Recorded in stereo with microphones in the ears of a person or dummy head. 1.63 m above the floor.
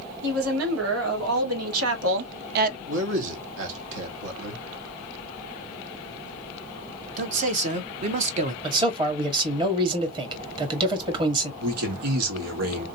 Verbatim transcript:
He was a member of Albany Chapel at... Where is it? asked Ted Butler. Don't say so. We must go in. But so far, we have seen no reason to think that the difference between... We can easily arrange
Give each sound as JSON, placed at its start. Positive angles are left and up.
{"t": 0.2, "sound": "a woman speaking", "side_deg": -75, "distance_m": 2.5}
{"t": 2.9, "sound": "a man speaking", "side_deg": -75, "distance_m": 1.5}
{"t": 7.2, "sound": "a man speaking", "side_deg": -40, "distance_m": 0.8}
{"t": 8.6, "sound": "a man speaking", "side_deg": -25, "distance_m": 1.2}
{"t": 11.6, "sound": "a man speaking", "side_deg": -80, "distance_m": 1.8}